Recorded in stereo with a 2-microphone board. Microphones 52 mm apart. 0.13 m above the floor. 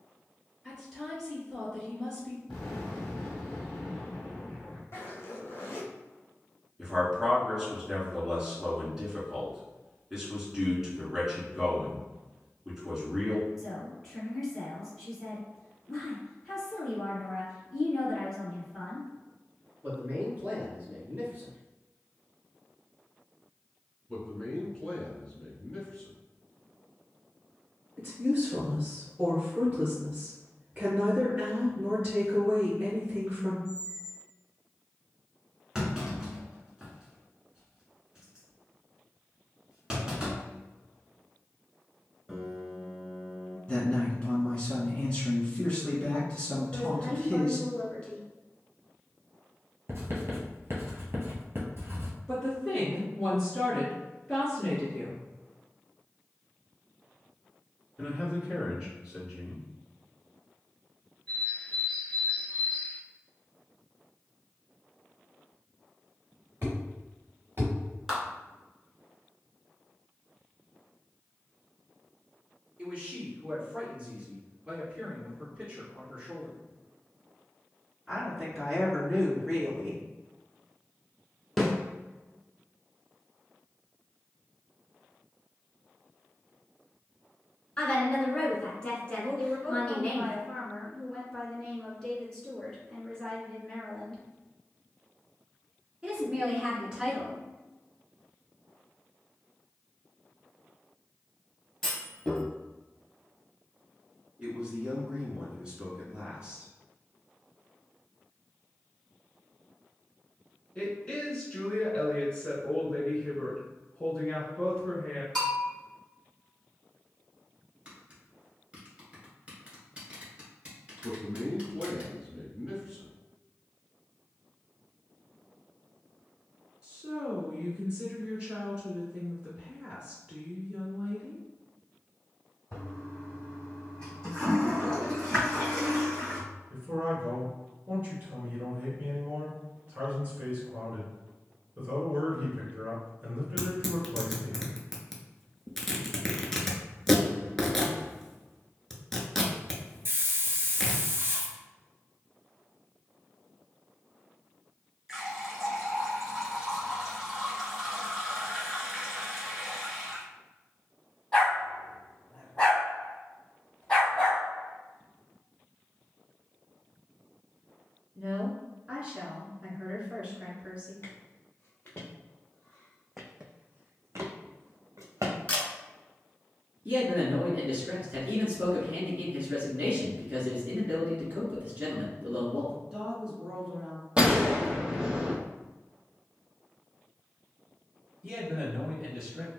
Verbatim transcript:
At times he thought that he must be... If our progress was nevertheless slow and difficult, this was due to the wretched going, which was real... So, trimming her sails, she said, "My, how silly you are, Nora. You know that I was only in fun." But the main plan is magnificent. But the main plan is magnificent. Its usefulness or fruitlessness can neither add nor take away anything from... That night, upon my son answering fiercely back to some taunt of his... But the thing, once started, fascinated you. "Can I have the carriage?" said Jean. It was she who had frightened Zizi by appearing with her pitcher on her shoulder. I don't think I ever knew, really. I've had another row with that death devil. They were both My new name. by a farmer who went by the name of David Stewart and resided in Maryland. It isn't merely having a title. It was the young green one who spoke at last. "It is Julia Elliott," said old Lady Hibbert, holding out both her hands. But the main plan is magnificent. "So, you consider your childhood a thing of the past, do you, young lady?" "Before I go, won't you tell me you don't hate me anymore?" Tarzan's face clouded. Without a word, he picked her up and lifted her to her place near him. "No, I shall. I heard her first," cried Percy. He had been annoyed and distressed, had even spoke of handing in his resignation because of his inability to cope with this gentleman, the lone wolf. The dog was whirled around. He had been annoyed and distressed.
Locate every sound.
0.6 s a woman speaking: 5° right (ahead or behind), 1.8 m
2.5 s an explosion: 5° left (ahead or behind), 1.7 m
4.9 s a zipper: 45° left (ahead or behind), 1.1 m
6.8 s a man speaking: 10° right (ahead or behind), 1.3 m
13.6 s a woman speaking: centre (ahead or behind), 2.0 m
19.8 s a man speaking: 35° right (ahead or behind), 1.6 m
24.1 s a man speaking: 10° left (ahead or behind), 1.1 m
28.0 s a woman speaking: 20° right (ahead or behind), 1.4 m
33.6 s a squeak: 45° right (ahead or behind), 0.7 m
35.8 s a clunk: 15° right (ahead or behind), 1.1 m
42.3 s a piano: 10° right (ahead or behind), 0.7 m
43.7 s a man speaking: 20° left (ahead or behind), 1.4 m
46.7 s a woman speaking: 20° left (ahead or behind), 1.5 m
49.9 s writing: 50° right (ahead or behind), 1.1 m
52.3 s a woman speaking: centre (ahead or behind), 1.3 m
58.0 s a man speaking: 5° right (ahead or behind), 1.7 m
61.3 s a bird: 15° left (ahead or behind), 1.8 m
66.6 s a thud: 45° right (ahead or behind), 2.0 m
68.1 s a clap: 10° right (ahead or behind), 1.2 m
72.8 s a man speaking: 25° right (ahead or behind), 1.7 m
78.1 s a woman speaking: centre (ahead or behind), 1.7 m
81.6 s a snare drum: centre (ahead or behind), 0.9 m
87.8 s a woman speaking: 20° left (ahead or behind), 1.1 m
89.3 s a woman speaking: 10° left (ahead or behind), 1.6 m
96.0 s a woman speaking: 20° right (ahead or behind), 1.5 m
101.8 s a clunk: 10° left (ahead or behind), 1.2 m
104.4 s a man speaking: 20° right (ahead or behind), 1.1 m
110.8 s a woman speaking: 20° left (ahead or behind), 1.1 m
115.3 s a bell: 10° left (ahead or behind), 1.8 m
117.8 s tapping: 25° right (ahead or behind), 1.4 m
121.0 s a man speaking: 10° right (ahead or behind), 1.0 m
126.8 s a woman speaking: 20° right (ahead or behind), 1.7 m
132.7 s a toilet flushing: 15° left (ahead or behind), 1.7 m
136.7 s a man speaking: 35° right (ahead or behind), 1.4 m
143.6 s tearing paper: 5° left (ahead or behind), 0.6 m
150.1 s a hiss: 50° right (ahead or behind), 0.5 m
155.1 s a running tap: 5° right (ahead or behind), 1.0 m
161.3 s a dog barking: 10° left (ahead or behind), 1.1 m
168.2 s a woman speaking: 25° right (ahead or behind), 1.2 m
171.0 s footsteps: 45° left (ahead or behind), 1.5 m; by 175.3 s 85° right, 1.1 m
175.5 s a camera shutter: 25° left (ahead or behind), 1.4 m
176.8 s a man speaking: 30° right (ahead or behind), 1.3 m
182.8 s a woman speaking: 15° right (ahead or behind), 1.1 m
184.2 s a gunshot: 20° right (ahead or behind), 0.8 m
188.2 s a man speaking: 5° right (ahead or behind), 2.0 m